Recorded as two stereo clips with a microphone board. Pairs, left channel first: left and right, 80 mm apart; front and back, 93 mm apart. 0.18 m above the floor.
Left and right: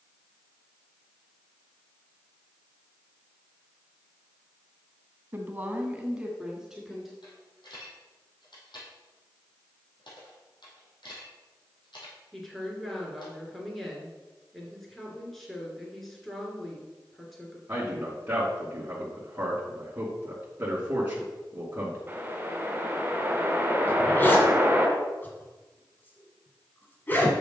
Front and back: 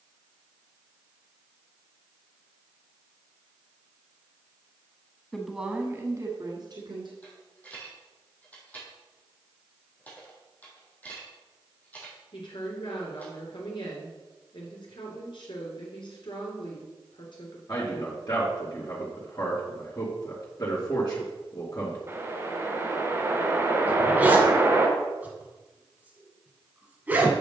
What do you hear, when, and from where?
5.3 s a woman speaking: 75° right, 1.1 m; by 7.1 s straight behind, 2 m
7.2 s a dropped coin: 70° left, 3.5 m
12.3 s a woman speaking: straight ahead, 3 m
17.7 s a man speaking: 30° right, 2.5 m
22.1 s a whoosh: 140° right, 1.8 m
23.9 s a zipper: 125° left, 1.7 m